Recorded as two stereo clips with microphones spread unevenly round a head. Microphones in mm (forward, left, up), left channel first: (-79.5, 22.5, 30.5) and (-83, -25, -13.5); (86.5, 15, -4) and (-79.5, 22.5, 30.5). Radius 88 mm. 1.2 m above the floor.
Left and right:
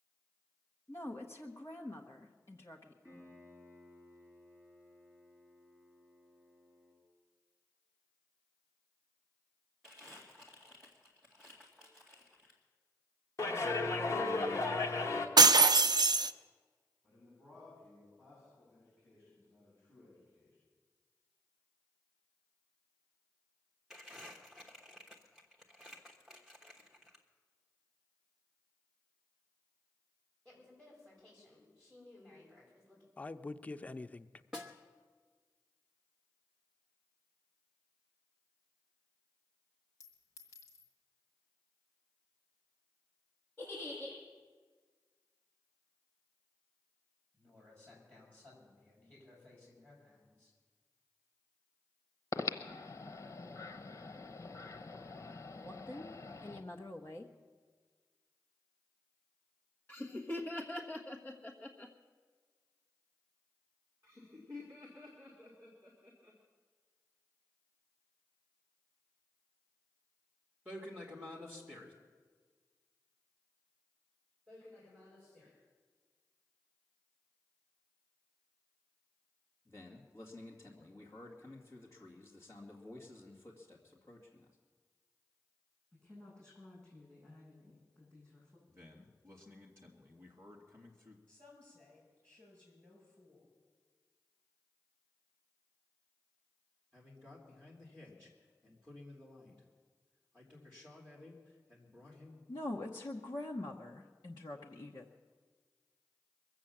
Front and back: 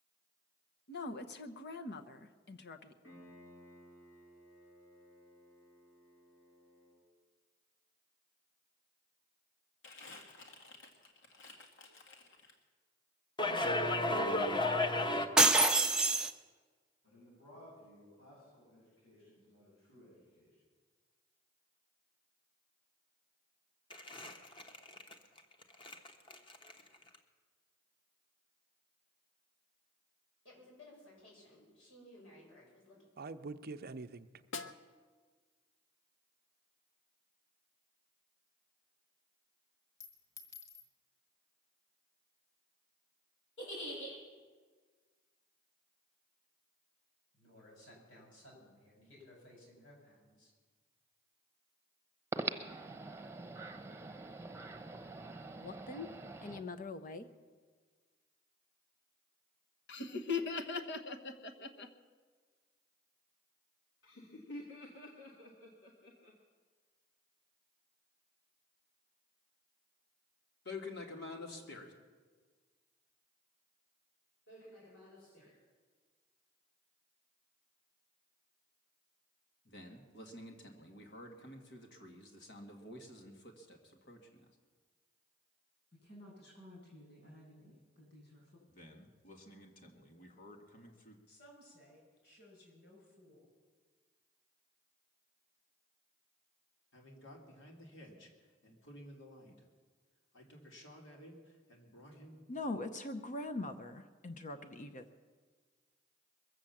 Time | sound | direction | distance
0.9 | a woman speaking | 5° left | 1.0 m
3.0 | a piano | 10° left | 10 m
9.8 | crumpling | 15° right | 2 m
13.4 | a clap | 65° left | 1.0 m
15.4 | breaking glass | 110° right | 0.5 m
17.0 | a man speaking | 10° right | 9 m
23.9 | crumpling | 50° right | 1.1 m
30.4 | a woman speaking | 5° right | 6.5 m
33.2 | a man speaking | 170° right | 0.6 m
34.5 | a snare drum | 10° left | 0.8 m
40.0 | a clink | 70° left | 1.9 m
43.6 | a giggle | 10° left | 9.5 m
47.3 | a man speaking | 20° right | 7 m
52.3 | breathing | 100° left | 0.9 m
55.6 | a woman speaking | straight ahead | 0.9 m
59.9 | laughter | straight ahead | 1.3 m
64.0 | laughter | 25° right | 1.9 m
70.7 | a man speaking | 25° right | 2.5 m
74.5 | a man speaking | 15° right | 5 m
79.7 | a man speaking | 10° left | 2 m
85.9 | a woman speaking | 35° right | 8.5 m
88.7 | a man speaking | 50° right | 2 m
91.3 | a woman speaking | 35° right | 6 m
96.9 | a man speaking | 5° right | 3 m
102.5 | a woman speaking | 40° left | 0.7 m